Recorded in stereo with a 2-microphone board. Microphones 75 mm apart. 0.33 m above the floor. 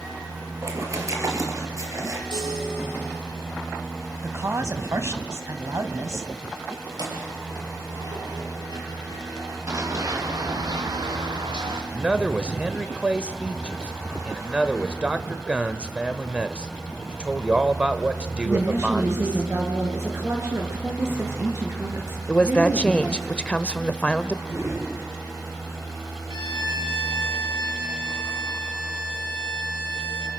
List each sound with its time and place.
0.6 s a splash: 45° right (ahead or behind), 3.5 m
2.3 s a chime: 80° right, 8.5 m
4.2 s a woman speaking: 40° right (ahead or behind), 1.8 m
6.8 s keys jangling: 70° right (ahead or behind), 6 m
9.7 s running footsteps: 45° right (ahead or behind), 4.5 m; by 11.8 s 85° right, 4 m
11.9 s a man speaking: 15° right (ahead or behind), 1.2 m
18.4 s a woman speaking: 35° right (ahead or behind), 6 m
22.3 s a woman speaking: 15° left (ahead or behind), 0.9 m
24.5 s breathing: 40° right (ahead or behind), 1.4 m
26.3 s a violin: 75° right (ahead or behind), 6 m